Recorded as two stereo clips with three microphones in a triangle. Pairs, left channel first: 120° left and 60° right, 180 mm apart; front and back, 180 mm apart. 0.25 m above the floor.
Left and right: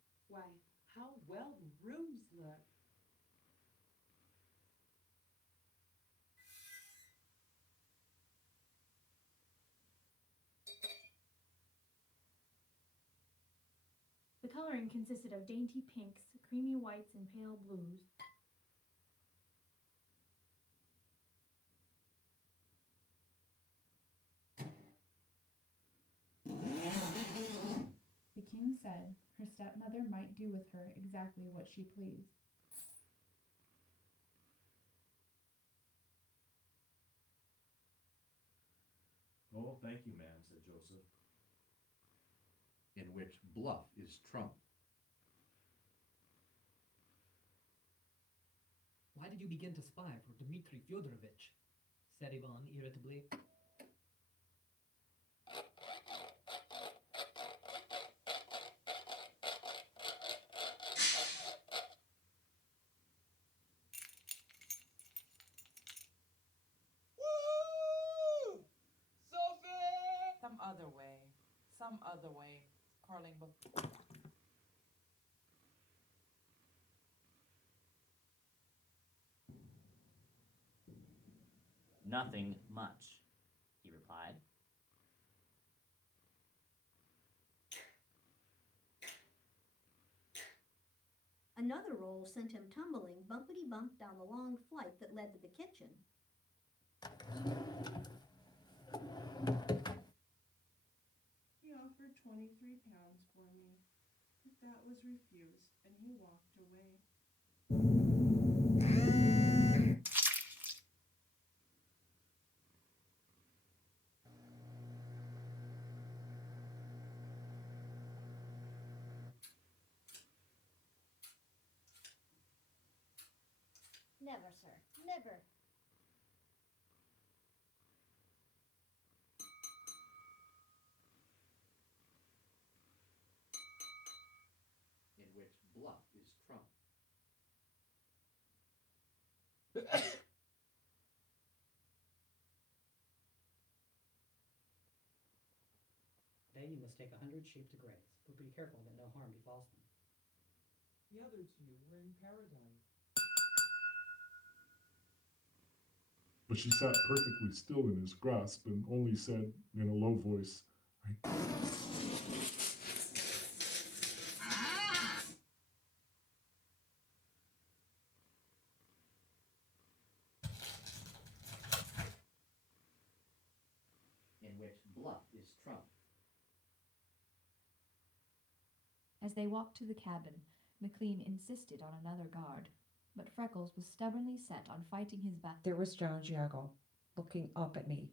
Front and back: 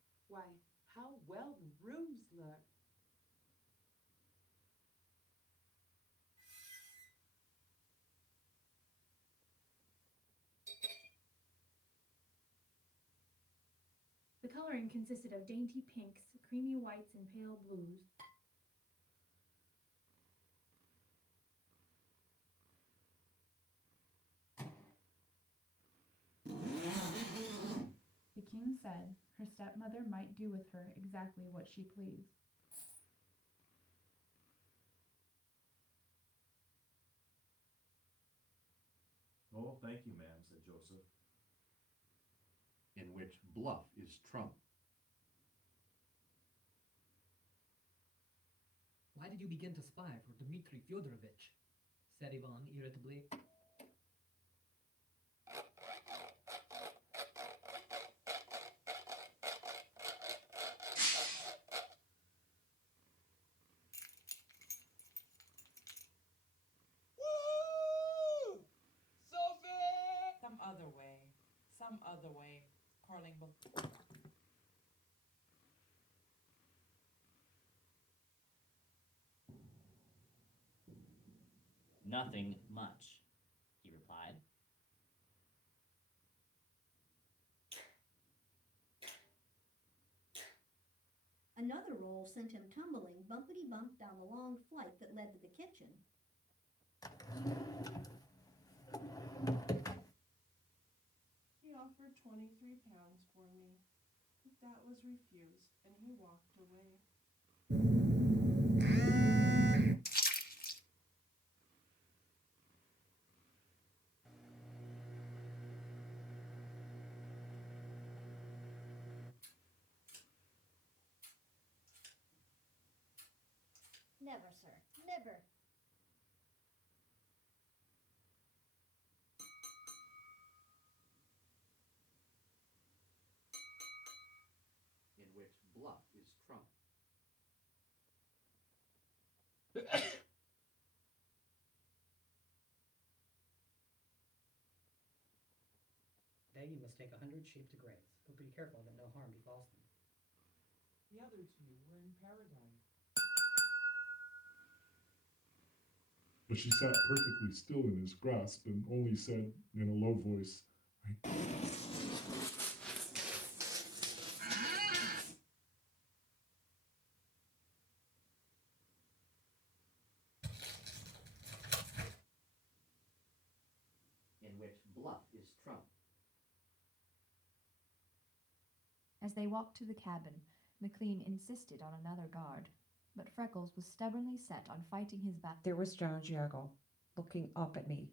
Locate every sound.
0.3 s a woman speaking: 110° left, 3 m
6.4 s a squeak: 130° left, 6 m
10.7 s a bell: 135° right, 2 m
14.4 s a woman speaking: 175° left, 3 m
18.2 s dishes clattering: 140° left, 5 m
24.6 s a microwave: 80° right, 2 m
26.4 s a zipper: 160° left, 6 m
28.4 s a woman speaking: 85° left, 2 m
32.7 s a dropped coin: 140° left, 3.5 m
39.5 s a man speaking: 125° left, 3 m
43.0 s a man speaking: 145° left, 3 m
49.1 s a man speaking: 160° left, 3 m
53.3 s a pop: 45° right, 0.9 m
55.5 s an alarm clock: 130° left, 0.8 m
61.0 s breaking glass: 140° left, 5 m
63.9 s keys jangling: 30° left, 0.7 m
67.2 s a shout: 30° right, 1.5 m
70.4 s a woman speaking: straight ahead, 1.8 m
73.6 s a splash: 60° left, 0.5 m
79.5 s footsteps: 120° left, 3.5 m; by 83.0 s 125° left, 5.5 m
82.0 s a man speaking: 5° left, 1.7 m
87.7 s a finger snap: 125° left, 5.5 m
91.6 s a woman speaking: 150° right, 2.5 m
97.0 s a drawer: 60° left, 0.8 m
101.6 s a woman speaking: 130° left, 6 m
107.7 s a phone buzzing: 175° left, 1.2 m
110.0 s a splash: 20° left, 1.3 m
114.2 s a microwave: 95° right, 0.7 m
119.4 s scissors: 145° left, 6 m
124.2 s a woman speaking: 155° left, 2 m
129.4 s a clink: 165° left, 5 m
135.2 s a man speaking: 155° left, 6.5 m
139.8 s a sneeze: 75° left, 0.9 m
146.5 s a man speaking: 165° left, 5 m
151.1 s a woman speaking: 140° left, 9 m
153.2 s a clink: 130° left, 0.6 m
156.5 s a man speaking: straight ahead, 1.8 m
161.2 s running footsteps: 45° left, 1.3 m; by 165.3 s 135° left, 1.8 m
164.4 s a squeak: 150° right, 0.5 m
170.4 s sawing: 170° right, 3.5 m
174.4 s a man speaking: 155° left, 6 m
179.2 s a woman speaking: 110° right, 1.5 m
185.6 s a woman speaking: 45° right, 1.1 m